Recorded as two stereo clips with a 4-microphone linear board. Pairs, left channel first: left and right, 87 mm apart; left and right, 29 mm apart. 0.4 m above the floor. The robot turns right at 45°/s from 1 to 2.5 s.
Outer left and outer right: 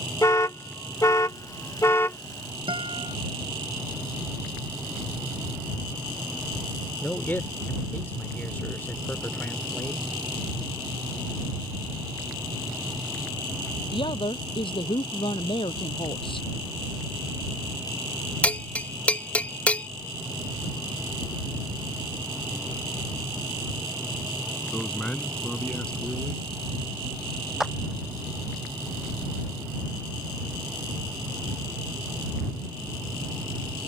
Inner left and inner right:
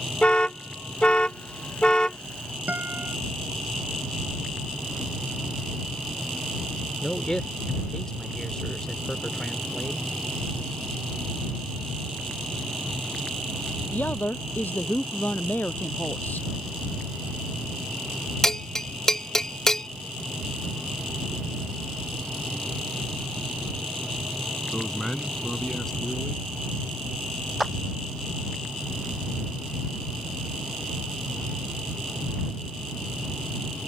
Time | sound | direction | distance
0.2 | an alarm | 40° left (ahead or behind) | ?
2.7 | a guitar | 90° right | ?
7.0 | a man speaking | 25° left (ahead or behind) | ?
13.9 | a woman speaking | 80° left | ?
18.4 | a bell | 15° left (ahead or behind) | ?
24.7 | a man speaking | 10° left (ahead or behind) | ?
27.6 | a clap | 5° right (ahead or behind) | ?